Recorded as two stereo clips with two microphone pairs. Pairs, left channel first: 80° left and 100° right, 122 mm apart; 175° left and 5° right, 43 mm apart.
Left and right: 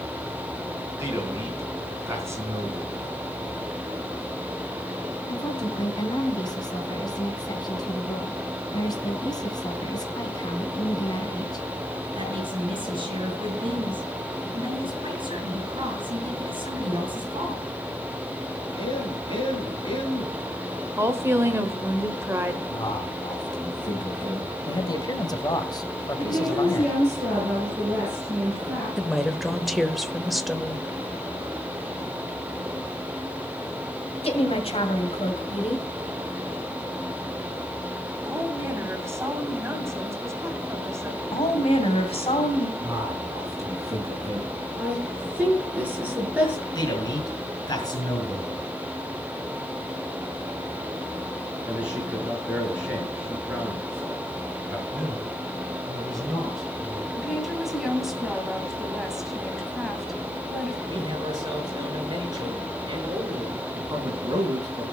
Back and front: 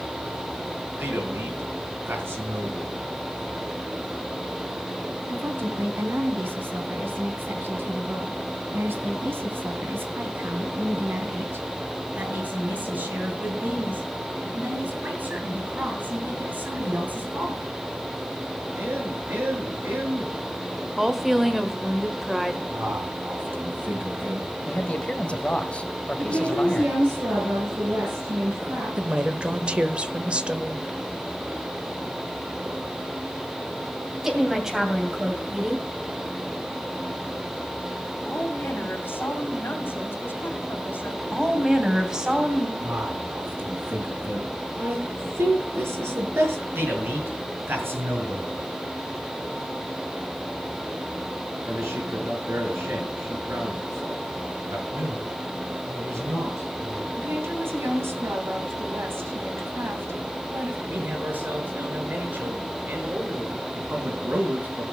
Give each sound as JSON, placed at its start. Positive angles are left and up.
{"t": 1.0, "sound": "a man speaking", "azimuth_deg": -35, "distance_m": 3.5}
{"t": 5.3, "sound": "a woman speaking", "azimuth_deg": 25, "distance_m": 2.5}
{"t": 12.2, "sound": "a woman speaking", "azimuth_deg": -55, "distance_m": 5.0}
{"t": 18.7, "sound": "a man speaking", "azimuth_deg": 25, "distance_m": 4.0}
{"t": 21.0, "sound": "a woman speaking", "azimuth_deg": -85, "distance_m": 1.3}
{"t": 22.7, "sound": "a man speaking", "azimuth_deg": 30, "distance_m": 3.5}
{"t": 24.7, "sound": "a man speaking", "azimuth_deg": 120, "distance_m": 1.4}
{"t": 26.2, "sound": "a woman speaking", "azimuth_deg": -25, "distance_m": 5.0}
{"t": 29.0, "sound": "a woman speaking", "azimuth_deg": -5, "distance_m": 0.9}
{"t": 34.2, "sound": "a woman speaking", "azimuth_deg": 70, "distance_m": 2.5}
{"t": 38.2, "sound": "a woman speaking", "azimuth_deg": -170, "distance_m": 2.5}
{"t": 41.3, "sound": "a woman speaking", "azimuth_deg": 65, "distance_m": 2.5}
{"t": 42.8, "sound": "a man speaking", "azimuth_deg": -45, "distance_m": 3.5}
{"t": 44.8, "sound": "a woman speaking", "azimuth_deg": -25, "distance_m": 4.5}
{"t": 46.8, "sound": "a man speaking", "azimuth_deg": 25, "distance_m": 4.5}
{"t": 51.7, "sound": "a man speaking", "azimuth_deg": -25, "distance_m": 5.5}
{"t": 54.9, "sound": "a man speaking", "azimuth_deg": -10, "distance_m": 9.0}
{"t": 57.1, "sound": "a woman speaking", "azimuth_deg": -15, "distance_m": 3.0}
{"t": 60.9, "sound": "a man speaking", "azimuth_deg": -50, "distance_m": 5.0}
{"t": 63.8, "sound": "a man speaking", "azimuth_deg": -45, "distance_m": 3.0}